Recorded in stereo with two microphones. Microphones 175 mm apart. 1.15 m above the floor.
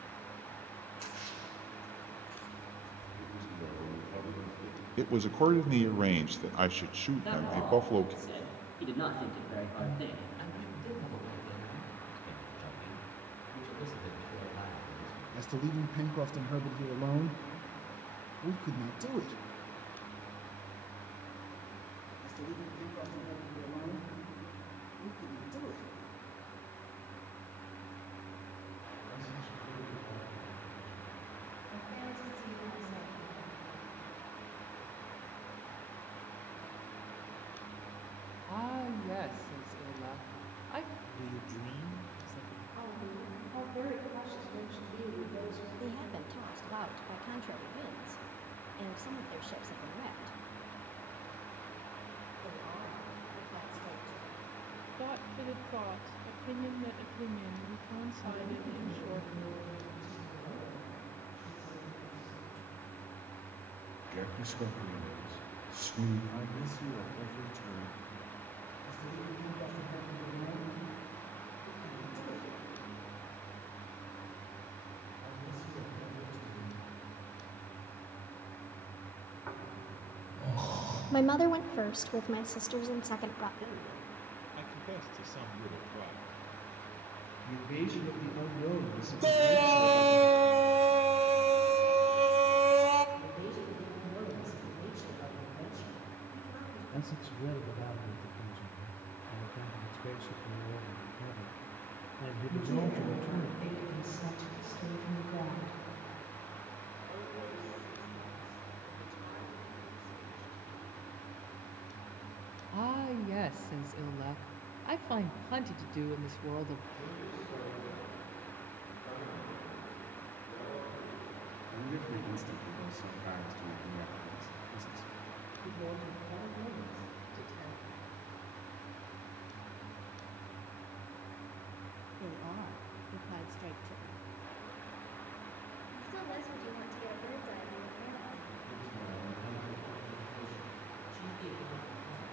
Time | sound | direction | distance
1.0 | a splash | 35° right (ahead or behind) | 6 m
3.2 | a man speaking | 60° right (ahead or behind) | 3.5 m
5.0 | a man speaking | 40° right (ahead or behind) | 0.5 m
7.2 | a man speaking | 35° left (ahead or behind) | 2.5 m
9.8 | a man speaking | 45° left (ahead or behind) | 2.5 m
15.3 | a man speaking | 25° right (ahead or behind) | 0.6 m
22.2 | a man speaking | 20° left (ahead or behind) | 2.5 m
29.1 | a man speaking | 75° left (ahead or behind) | 8.5 m
31.7 | a woman speaking | 15° left (ahead or behind) | 9.5 m
38.5 | a woman speaking | 5° right (ahead or behind) | 1.0 m
41.1 | a man speaking | 45° left (ahead or behind) | 0.9 m
42.8 | a woman speaking | 45° right (ahead or behind) | 3 m
45.8 | a woman speaking | 30° right (ahead or behind) | 1.2 m
52.4 | a woman speaking | 30° right (ahead or behind) | 4 m
55.0 | a woman speaking | 50° right (ahead or behind) | 0.7 m
58.2 | a woman speaking | 35° left (ahead or behind) | 8.5 m
64.1 | a man speaking | 65° right (ahead or behind) | 1.7 m
66.3 | a man speaking | 15° left (ahead or behind) | 1.3 m
68.8 | a man speaking | 80° left | 6 m
75.2 | a man speaking | 35° right (ahead or behind) | 6 m
79.5 | snoring | 15° left (ahead or behind) | 4.5 m
81.1 | a woman speaking | 25° left (ahead or behind) | 0.5 m
83.6 | a man speaking | 45° right (ahead or behind) | 1.2 m
87.5 | a man speaking | 70° left (ahead or behind) | 2 m
89.2 | a shout | 35° right (ahead or behind) | 0.9 m
93.2 | a man speaking | 20° left (ahead or behind) | 9 m
96.9 | a man speaking | 55° left (ahead or behind) | 1.0 m
102.5 | a woman speaking | 60° left (ahead or behind) | 8 m
107.1 | a woman speaking | 60° right (ahead or behind) | 5.5 m
112.7 | a woman speaking | 55° right (ahead or behind) | 0.5 m
116.9 | a man speaking | 75° left (ahead or behind) | 8 m
121.7 | a man speaking | 80° right | 2.5 m
125.6 | a woman speaking | 80° right | 5 m
132.2 | a woman speaking | 45° right (ahead or behind) | 0.9 m
135.9 | a woman speaking | 70° left (ahead or behind) | 2 m
138.6 | a man speaking | 75° left (ahead or behind) | 10 m